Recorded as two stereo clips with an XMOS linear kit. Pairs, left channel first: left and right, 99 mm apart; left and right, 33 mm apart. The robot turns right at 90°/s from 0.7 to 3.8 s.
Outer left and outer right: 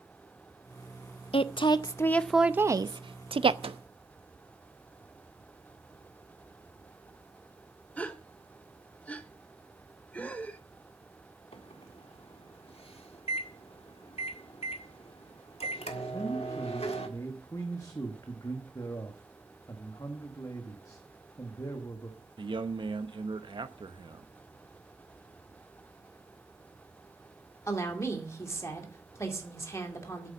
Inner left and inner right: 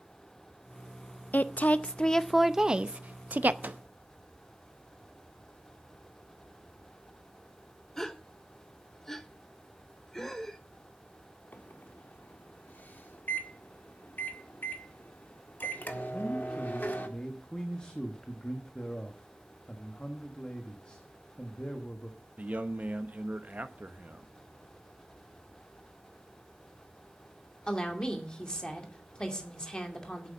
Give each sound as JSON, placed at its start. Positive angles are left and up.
{"t": 1.3, "sound": "a woman speaking", "azimuth_deg": 90, "distance_m": 0.7}
{"t": 3.6, "sound": "a microwave", "side_deg": -70, "distance_m": 0.9}
{"t": 8.0, "sound": "a gasp", "side_deg": 15, "distance_m": 1.0}
{"t": 11.5, "sound": "a microwave", "side_deg": 85, "distance_m": 1.6}
{"t": 16.1, "sound": "a man speaking", "side_deg": 35, "distance_m": 1.4}
{"t": 22.4, "sound": "a man speaking", "side_deg": -55, "distance_m": 1.0}
{"t": 27.7, "sound": "a woman speaking", "side_deg": 30, "distance_m": 2.5}